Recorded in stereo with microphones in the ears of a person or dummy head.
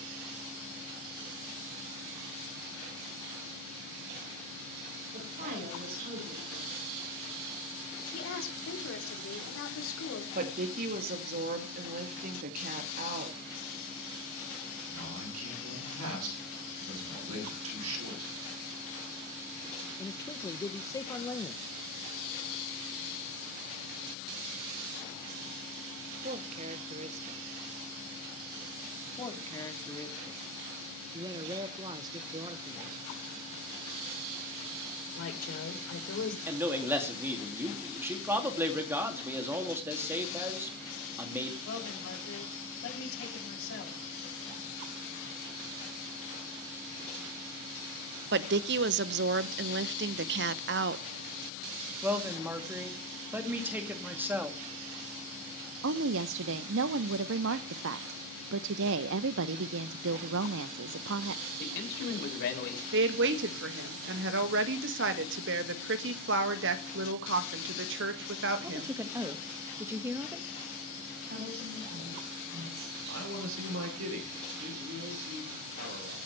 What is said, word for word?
The fire was hoping. He asked interestedly about the school. But Vicky was absorbed in lifting the cat out. No, I can't walk fast because my legs are too short. In a twinkling, you'll be safe on land. Fourth characteristic. Fourth characteristic. You let a ray of fly skip the article. Like Joe, I always... And knowing less of me than you do, she probably regards me as almost as safe as a maid. Well then, Arthur, let me take it myself. But Dickie was absorbed in lifting the cat out. Well then, Marjorie, let me take it myself. Only yesterday, no one would have remarked the fact. But today, everybody began to build romances upon that. The instrument was rattling. They had waited for him, and had already decided to bear the pretty flower-decked little coffin to the church without Papa him. Took an oath. Did you hear of it? Carol's in the hole. Yes. I want to see my kitty. It's real seat parallel.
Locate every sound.
5.1 s a woman speaking: 45° right (ahead or behind), 8 m
8.1 s a woman speaking: 75° left (ahead or behind), 3.5 m
10.3 s a woman speaking: 45° right (ahead or behind), 1.8 m
14.9 s a man speaking: 85° right, 9.5 m
20.0 s a man speaking: 15° left (ahead or behind), 0.9 m
26.2 s a man speaking: 35° right (ahead or behind), 0.9 m
29.2 s a man speaking: 15° left (ahead or behind), 2 m
31.1 s a man speaking: 25° right (ahead or behind), 0.6 m
35.1 s a woman speaking: 85° left, 4.5 m
36.5 s a man speaking: 15° right (ahead or behind), 2.5 m
41.6 s a man speaking: 75° left (ahead or behind), 6 m
48.3 s a woman speaking: 55° right (ahead or behind), 0.7 m
52.0 s a man speaking: 10° right (ahead or behind), 1.9 m
55.8 s a woman speaking: 65° right (ahead or behind), 0.5 m
61.6 s a man speaking: 65° left (ahead or behind), 6 m
62.9 s a woman speaking: 60° right (ahead or behind), 1.7 m
68.6 s a woman speaking: 15° right (ahead or behind), 1.5 m
71.2 s a woman speaking: 50° right (ahead or behind), 9.5 m
73.1 s a man speaking: 80° right, 3.5 m
74.6 s a man speaking: 75° right (ahead or behind), 5.5 m